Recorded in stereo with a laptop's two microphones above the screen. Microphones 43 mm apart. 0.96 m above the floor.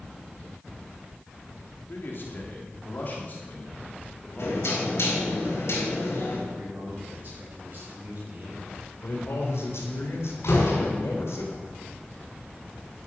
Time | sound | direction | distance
1.9 | a man speaking | 60° left (ahead or behind) | 2.5 m
4.4 | knocking | 75° left (ahead or behind) | 4.5 m
6.5 | a man speaking | 45° right (ahead or behind) | 6 m
9.0 | a man speaking | 75° left (ahead or behind) | 3.5 m
10.4 | a door slam | 85° left | 5.5 m